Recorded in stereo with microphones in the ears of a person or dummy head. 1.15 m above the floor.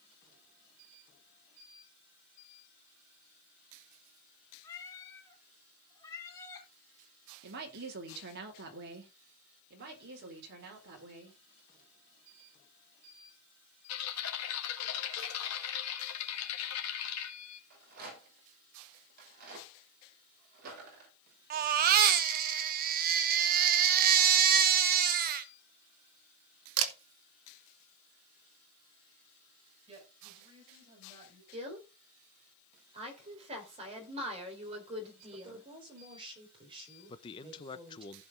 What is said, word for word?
It might easily turn out that way. It might easily turn out that way. Bill, I confess I admire you a good deal. There was a more shapely shoe. But the intellectual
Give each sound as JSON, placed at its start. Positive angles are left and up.
{"t": 4.6, "sound": "a cat meowing", "side_deg": 15, "distance_m": 3.0}
{"t": 7.4, "sound": "a woman speaking", "side_deg": -60, "distance_m": 2.5}
{"t": 9.7, "sound": "a woman speaking", "side_deg": -55, "distance_m": 4.5}
{"t": 13.9, "sound": "typing on a keyboard", "side_deg": 85, "distance_m": 2.0}
{"t": 17.7, "sound": "a rattle", "side_deg": -50, "distance_m": 6.0}
{"t": 21.5, "sound": "a baby crying", "side_deg": -50, "distance_m": 1.1}
{"t": 26.8, "sound": "a camera shutter", "side_deg": -75, "distance_m": 1.6}
{"t": 29.9, "sound": "a woman speaking", "side_deg": -35, "distance_m": 7.5}
{"t": 31.5, "sound": "a woman speaking", "side_deg": -35, "distance_m": 4.0}
{"t": 35.3, "sound": "a woman speaking", "side_deg": -30, "distance_m": 4.5}
{"t": 37.1, "sound": "a man speaking", "side_deg": 25, "distance_m": 0.9}